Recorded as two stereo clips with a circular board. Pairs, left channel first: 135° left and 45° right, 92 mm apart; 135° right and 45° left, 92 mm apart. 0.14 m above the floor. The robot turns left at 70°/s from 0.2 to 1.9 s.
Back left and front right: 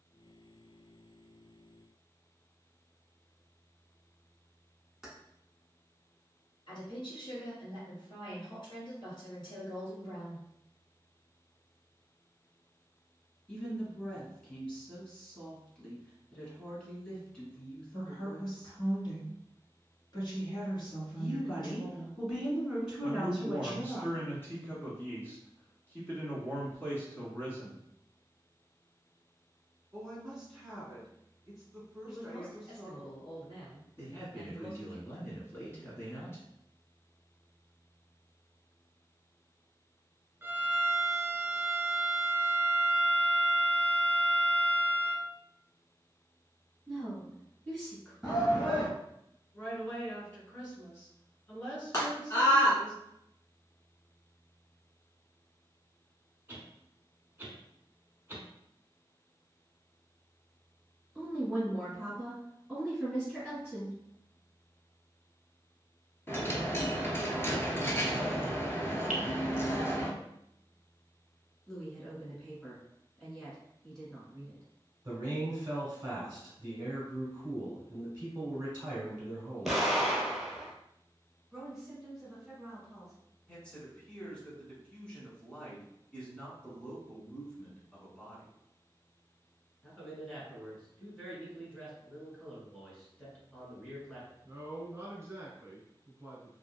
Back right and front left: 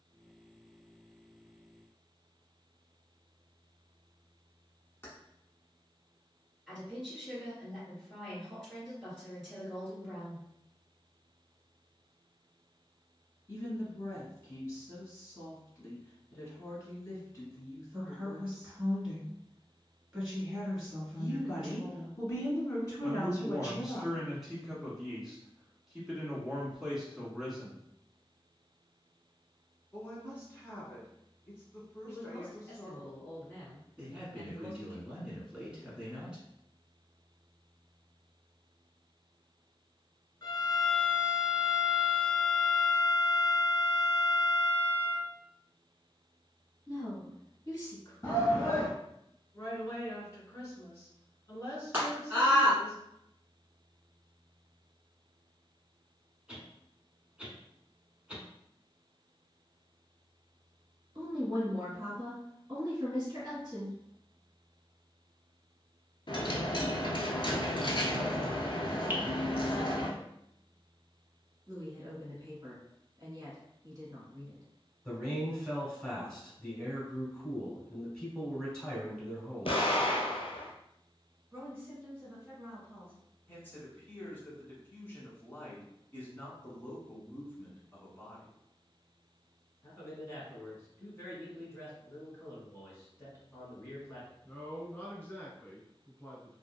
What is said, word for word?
Add a pinch of sugar and let them fry in hot rendered butter until golden brown. Even the breath came so softly that it hardly lifted the youthful voice. Her heart was pounding, but she had herself under you, control. Buddy, will be in the room to when announce you when she arrives. Stir in a teacup of yeast. Keep it in a warm place till risen. Oh, I must have it. It's the first I ever saw. Festival, all of them. They have been and a good deal in London of late, have they not? No, Lucy. Right away after Christmas, unless Fred ah! says. Only one more, Papa. Only for Mister Elton. Louis had opened a paper, and yet he did not read it. The rain fell fast, the air grew cool, and the people were retiring to their homes. Growing symptoms of a febrile palsy. Hence it appears that the diffusion of light is not the local movement of a body. Half a minute afterwards, two very neatly dressed little colored boys stepped upon the rear platform. No, not exactly, replied the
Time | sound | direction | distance
5.0 | keys jangling | 120° right | 0.8 m
6.7 | a woman speaking | 135° left | 1.9 m
13.5 | a woman speaking | 155° right | 1.5 m
17.9 | a woman speaking | 125° left | 1.5 m
21.1 | a woman speaking | 135° right | 1.6 m
23.0 | a man speaking | 125° left | 1.1 m
29.9 | a woman speaking | 125° right | 1.5 m
32.1 | a man speaking | 150° left | 1.7 m
34.0 | a man speaking | 115° left | 1.3 m
40.4 | a violin | 105° right | 0.5 m
46.9 | a woman speaking | 150° right | 1.3 m
48.2 | a shout | 150° right | 1.4 m
49.5 | a woman speaking | 170° right | 1.9 m
51.9 | a scream | 100° left | 1.3 m
56.5 | a whoosh | 25° right | 0.8 m
61.1 | a woman speaking | 45° left | 1.3 m
66.3 | a dropped coin | 160° right | 0.6 m
69.1 | dripping | 15° left | 0.6 m
71.7 | a woman speaking | 55° left | 1.3 m
75.0 | a man speaking | 60° right | 1.1 m
79.7 | an explosion | 135° right | 0.6 m
81.5 | a woman speaking | 45° left | 1.2 m
83.5 | a man speaking | 160° right | 1.1 m
89.8 | a man speaking | 160° right | 1.5 m
94.5 | a man speaking | 75° right | 1.3 m